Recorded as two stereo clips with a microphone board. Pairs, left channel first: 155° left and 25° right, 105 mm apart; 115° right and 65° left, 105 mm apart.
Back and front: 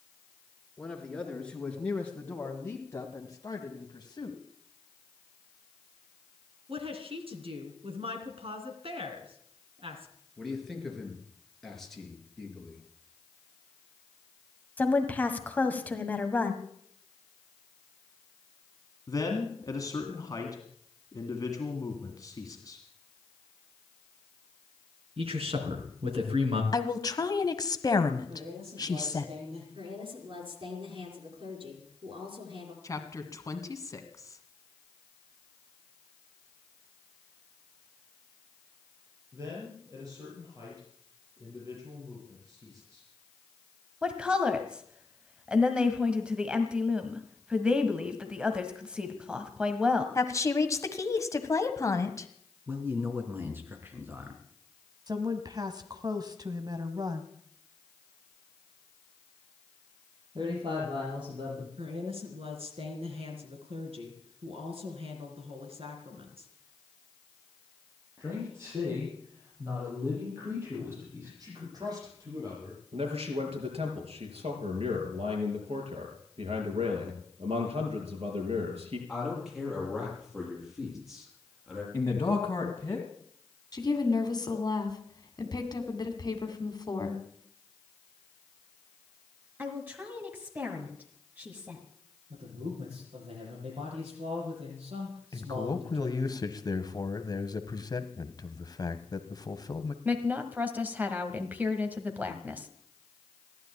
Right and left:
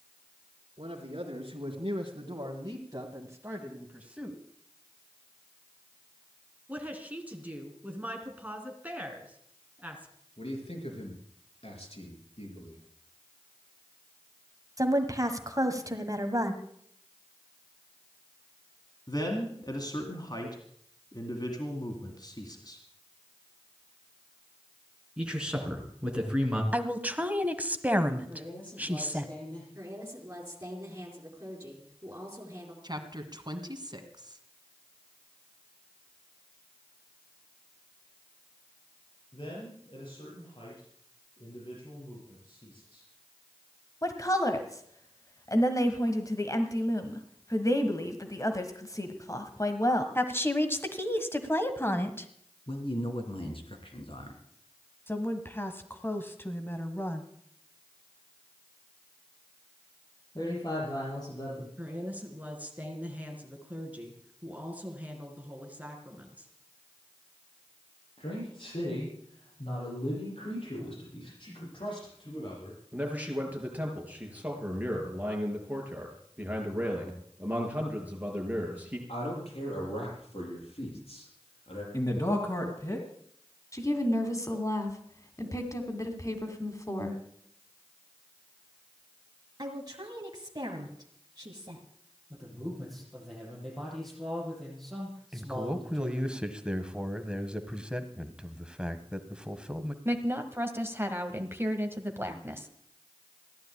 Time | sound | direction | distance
0.8 | a man speaking | 80° left | 2.5 m
6.7 | a woman speaking | 5° right | 3 m
10.4 | a man speaking | 115° right | 4.5 m
14.8 | a woman speaking | 95° left | 1.6 m
19.1 | a man speaking | 155° right | 2 m
25.2 | a man speaking | 10° right | 3.5 m
26.7 | a woman speaking | 135° left | 1.2 m
28.3 | a woman speaking | 40° right | 7.5 m
29.8 | a woman speaking | straight ahead | 4.5 m
32.8 | a woman speaking | 105° left | 1.7 m
39.3 | a man speaking | 80° right | 6.5 m
44.0 | a woman speaking | 95° right | 1.3 m
50.1 | a woman speaking | 165° right | 1.4 m
52.7 | a man speaking | 90° right | 2.5 m
55.1 | a woman speaking | 50° right | 1.2 m
60.4 | a man speaking | 65° right | 5.5 m
61.8 | a woman speaking | 5° right | 3.5 m
68.2 | a man speaking | 90° right | 8 m
71.4 | a man speaking | 75° right | 8.5 m
72.9 | a man speaking | 5° right | 4 m
79.1 | a man speaking | 110° right | 7.5 m
81.9 | a man speaking | 145° right | 2 m
83.7 | a woman speaking | 165° right | 2.5 m
89.6 | a woman speaking | 40° left | 1.8 m
92.3 | a man speaking | 25° right | 6.5 m
95.3 | a man speaking | 145° left | 1.3 m
100.0 | a woman speaking | 35° left | 1.6 m